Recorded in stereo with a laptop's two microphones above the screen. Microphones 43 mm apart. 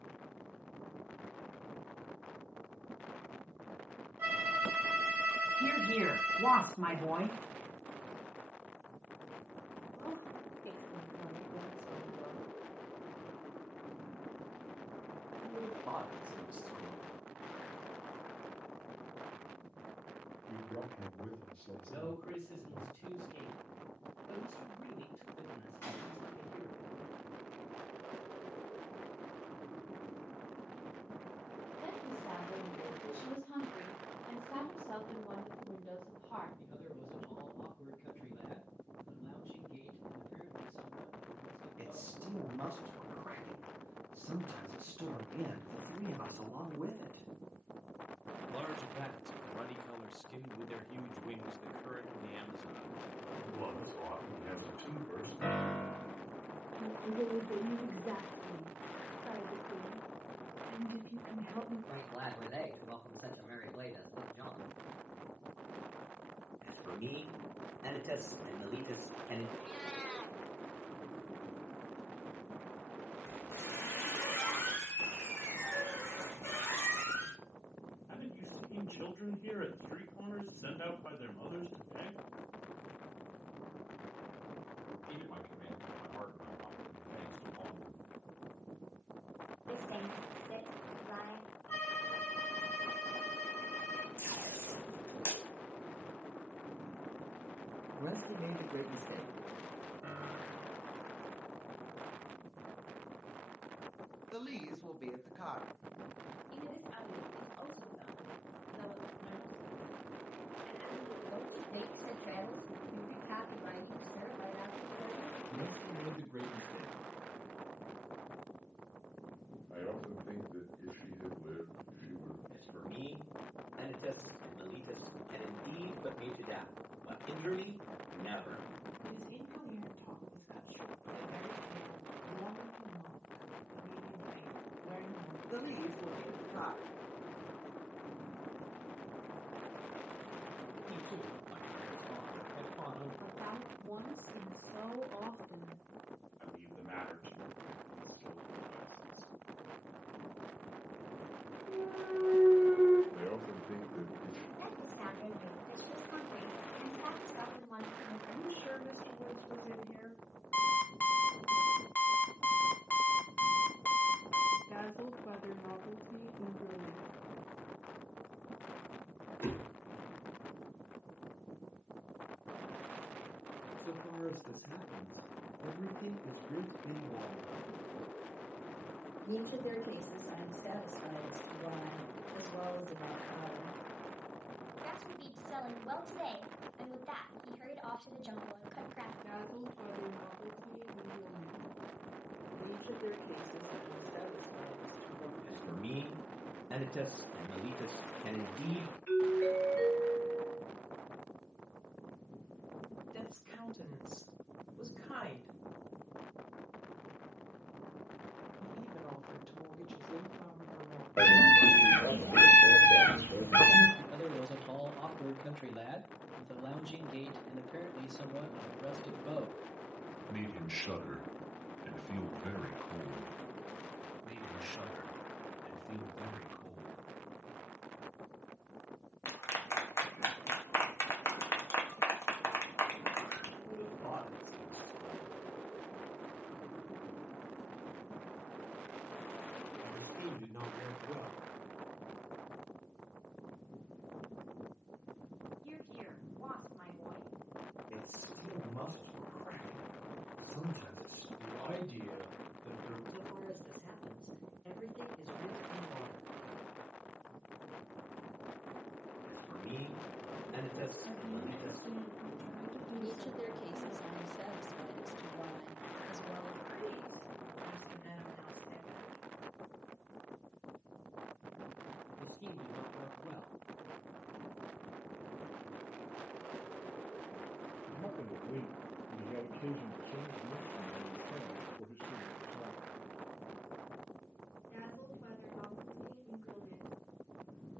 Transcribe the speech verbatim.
Here, here, wasp, my boy. No criticisms too scathing. But at least you really took the message like a hero. Then he sadly admitted that she was hungry and sat herself in one of the windows of the park. The other was a tall, awkward country lad with a lounging gait and apparently somewhat aggressive. It's steel muscles were cracking. Sometimes a storm in, the three of us along with it. Large bats of ruddy color skimmed with their huge wings the current of the Amazon. One thought we had a two-person. I really believe exactly, sighed the queen. And if you can help me... Right glad were they to welcome such a merry blade as Little John. As for me, Anytus and Meletus can... Children here at street corners sent out by their mothers to beg? Repeated my command with my heart in my pocket, and thanks to all of you. Listen, sit, lie. Wesley made a great mistake. The Lees will be at the cottage. Ingrid Avenue is also found. And as a result, makes the travel, you'll be happy riding, sir, right after the Wesley made a great mistake. I often think that if she had lived, she would have... As for me, Anytus and Meletus can indeed put me to death, but injure me, never. His incoherent talk was cut short by a very pale, long-looking monk, of medium height, wearing a monocle. The Lees will be at the cottage. He too, like his father, had followed. About once in so often. I leave the matter to your wit and silver devices. I often think that if she... That was Sandra knew that she was hungry and sat herself in one of the... Are you sure Mister Woods was in here? Dazzled by their novelty and brilliance. So far as this happens, everything is writ in water. In each of their cases, I am satisfied as to why, as well as about father. Grass will be selling well today, and with that, he hurried off to the jungle and cut grass. Dazzled by their novelty and brilliance. In each of their cases, I am satisfied as to why. As for me, Anytus and Meletus can indeed... Death's countenance was kind. He even offered to mortgage his little farm for long. The other was a tall, awkward country lad with a lounging gait and apparently somewhat of a rustic beau. Made him shudder and feel very cold. Made him shudder and feel very cold. Did not work well. Here, here, wasp, my boy. Its steel muscles were cracking. Sometimes it's the idea that there... So far as this happens, everything is writ in water. As for me, Anytus and Meletus... You tried to do in each of their cases, I am satisfied as to why, as well as... Freeze, Master Madam House Eggard. The scheme did not work well. It happened at late that he had occasion to change the instrument in his hand for his serious life. Dazzled by their novelty and brilliance.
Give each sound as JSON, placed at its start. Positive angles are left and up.
{"t": 4.2, "sound": "a violin", "side_deg": -60, "distance_m": 1.4}
{"t": 5.6, "sound": "a woman speaking", "side_deg": 30, "distance_m": 0.9}
{"t": 9.9, "sound": "a woman speaking", "side_deg": 60, "distance_m": 1.1}
{"t": 15.4, "sound": "a man speaking", "side_deg": -30, "distance_m": 0.9}
{"t": 20.5, "sound": "a man speaking", "side_deg": 30, "distance_m": 1.1}
{"t": 21.9, "sound": "a man speaking", "side_deg": 60, "distance_m": 2.0}
{"t": 25.8, "sound": "a gunshot", "side_deg": 60, "distance_m": 2.5}
{"t": 31.8, "sound": "a woman speaking", "side_deg": 40, "distance_m": 1.5}
{"t": 36.6, "sound": "a man speaking", "side_deg": 75, "distance_m": 2.5}
{"t": 41.8, "sound": "a man speaking", "side_deg": -50, "distance_m": 0.9}
{"t": 48.5, "sound": "a man speaking", "side_deg": 10, "distance_m": 0.5}
{"t": 53.4, "sound": "a man speaking", "side_deg": 65, "distance_m": 2.0}
{"t": 55.4, "sound": "a piano", "side_deg": 25, "distance_m": 1.7}
{"t": 56.8, "sound": "a woman speaking", "side_deg": -40, "distance_m": 0.8}
{"t": 61.9, "sound": "a man speaking", "side_deg": 55, "distance_m": 2.5}
{"t": 66.6, "sound": "a man speaking", "side_deg": -65, "distance_m": 1.3}
{"t": 69.6, "sound": "a cat meowing", "side_deg": 15, "distance_m": 1.0}
{"t": 73.3, "sound": "a squeak", "side_deg": 75, "distance_m": 1.4}
{"t": 78.1, "sound": "a man speaking", "side_deg": 80, "distance_m": 1.3}
{"t": 84.8, "sound": "a man speaking", "side_deg": 40, "distance_m": 2.5}
{"t": 89.7, "sound": "a woman speaking", "side_deg": 75, "distance_m": 2.5}
{"t": 91.7, "sound": "a violin", "side_deg": 70, "distance_m": 1.2}
{"t": 94.2, "sound": "tape being pulled", "side_deg": 65, "distance_m": 1.5}
{"t": 98.0, "sound": "a man speaking", "side_deg": -60, "distance_m": 0.6}
{"t": 100.0, "sound": "a piano", "side_deg": -50, "distance_m": 0.7}
{"t": 104.3, "sound": "a woman speaking", "side_deg": -5, "distance_m": 0.8}
{"t": 106.5, "sound": "a woman speaking", "side_deg": 25, "distance_m": 1.8}
{"t": 111.3, "sound": "a woman speaking", "side_deg": 45, "distance_m": 3.0}
{"t": 115.5, "sound": "a man speaking", "side_deg": -45, "distance_m": 1.2}
{"t": 119.7, "sound": "a man speaking", "side_deg": 30, "distance_m": 1.9}
{"t": 122.5, "sound": "a man speaking", "side_deg": 35, "distance_m": 2.0}
{"t": 129.0, "sound": "a woman speaking", "side_deg": 70, "distance_m": 2.0}
{"t": 135.5, "sound": "a woman speaking", "side_deg": 75, "distance_m": 1.0}
{"t": 140.9, "sound": "a man speaking", "side_deg": -35, "distance_m": 0.6}
{"t": 143.2, "sound": "a woman speaking", "side_deg": -55, "distance_m": 0.7}
{"t": 146.4, "sound": "a man speaking", "side_deg": 45, "distance_m": 2.0}
{"t": 151.7, "sound": "a clunk", "side_deg": -30, "distance_m": 0.6}
{"t": 153.1, "sound": "a man speaking", "side_deg": 15, "distance_m": 0.9}
{"t": 154.6, "sound": "a woman speaking", "side_deg": 30, "distance_m": 1.6}
{"t": 158.3, "sound": "a woman speaking", "side_deg": 70, "distance_m": 2.5}
{"t": 160.5, "sound": "an alarm clock", "side_deg": 40, "distance_m": 0.6}
{"t": 164.7, "sound": "a woman speaking", "side_deg": 40, "distance_m": 0.6}
{"t": 169.4, "sound": "a door slam", "side_deg": 60, "distance_m": 3.0}
{"t": 173.8, "sound": "a man speaking", "side_deg": 70, "distance_m": 2.0}
{"t": 179.2, "sound": "a woman speaking", "side_deg": 80, "distance_m": 1.5}
{"t": 184.8, "sound": "a woman speaking", "side_deg": -15, "distance_m": 1.3}
{"t": 189.2, "sound": "a woman speaking", "side_deg": -25, "distance_m": 0.7}
{"t": 192.5, "sound": "a woman speaking", "side_deg": 70, "distance_m": 1.2}
{"t": 195.4, "sound": "a man speaking", "side_deg": -20, "distance_m": 0.6}
{"t": 199.1, "sound": "a doorbell", "side_deg": 45, "distance_m": 3.5}
{"t": 203.1, "sound": "a woman speaking", "side_deg": 20, "distance_m": 1.4}
{"t": 208.6, "sound": "a woman speaking", "side_deg": 0, "distance_m": 0.9}
{"t": 211.2, "sound": "a scream", "side_deg": 60, "distance_m": 0.7}
{"t": 214.0, "sound": "a man speaking", "side_deg": -10, "distance_m": 0.9}
{"t": 220.3, "sound": "a man speaking", "side_deg": 15, "distance_m": 0.6}
{"t": 224.2, "sound": "a man speaking", "side_deg": -10, "distance_m": 0.9}
{"t": 229.2, "sound": "a clap", "side_deg": 80, "distance_m": 0.8}
{"t": 233.6, "sound": "a man speaking", "side_deg": 50, "distance_m": 3.0}
{"t": 239.8, "sound": "a man speaking", "side_deg": -55, "distance_m": 1.1}
{"t": 245.6, "sound": "a woman speaking", "side_deg": 45, "distance_m": 3.0}
{"t": 247.9, "sound": "a man speaking", "side_deg": 65, "distance_m": 2.5}
{"t": 251.4, "sound": "a man speaking", "side_deg": 25, "distance_m": 1.6}
{"t": 253.1, "sound": "a man speaking", "side_deg": 25, "distance_m": 1.5}
{"t": 259.2, "sound": "a man speaking", "side_deg": 55, "distance_m": 2.5}
{"t": 261.1, "sound": "a woman speaking", "side_deg": -10, "distance_m": 1.2}
{"t": 262.9, "sound": "a woman speaking", "side_deg": 10, "distance_m": 0.7}
{"t": 266.7, "sound": "a woman speaking", "side_deg": 45, "distance_m": 3.0}
{"t": 272.1, "sound": "a man speaking", "side_deg": 35, "distance_m": 0.7}
{"t": 277.9, "sound": "a man speaking", "side_deg": 55, "distance_m": 0.6}
{"t": 284.7, "sound": "a woman speaking", "side_deg": 60, "distance_m": 3.5}